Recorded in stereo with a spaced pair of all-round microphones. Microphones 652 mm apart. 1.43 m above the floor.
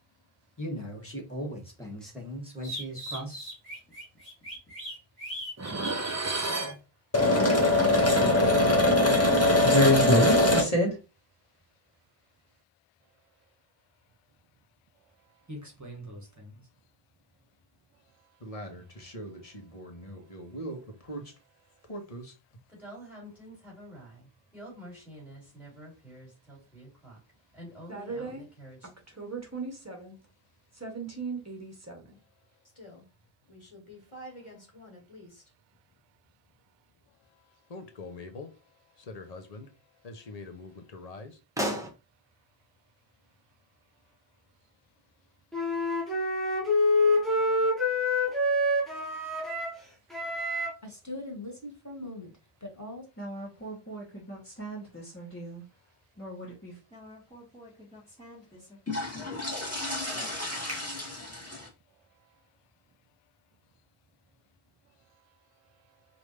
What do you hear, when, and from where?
0.6 s a man speaking: 30° left (ahead or behind), 1.8 m; by 3.4 s 30° right (ahead or behind), 1.6 m
2.6 s a bird: 20° left (ahead or behind), 2.5 m
5.6 s dishes clattering: 25° right (ahead or behind), 0.5 m
7.1 s a drill: 25° left (ahead or behind), 0.8 m
9.6 s a woman speaking: 70° left (ahead or behind), 1.7 m
15.5 s a man speaking: 25° right (ahead or behind), 1.6 m
18.4 s a man speaking: 65° left (ahead or behind), 1.2 m
22.7 s a woman speaking: centre (ahead or behind), 3 m
27.9 s a woman speaking: 25° right (ahead or behind), 1.2 m
32.6 s a woman speaking: 50° left (ahead or behind), 1.4 m
37.7 s a man speaking: 70° left (ahead or behind), 0.9 m
41.6 s a pop: 5° right (ahead or behind), 0.8 m
45.5 s a flute: centre (ahead or behind), 1.1 m
50.8 s a woman speaking: 25° left (ahead or behind), 1.4 m
53.2 s a woman speaking: 20° left (ahead or behind), 1.2 m
56.9 s a woman speaking: 10° left (ahead or behind), 1.8 m
58.9 s a toilet flushing: 20° left (ahead or behind), 1.5 m
60.7 s a finger snap: 35° right (ahead or behind), 1.8 m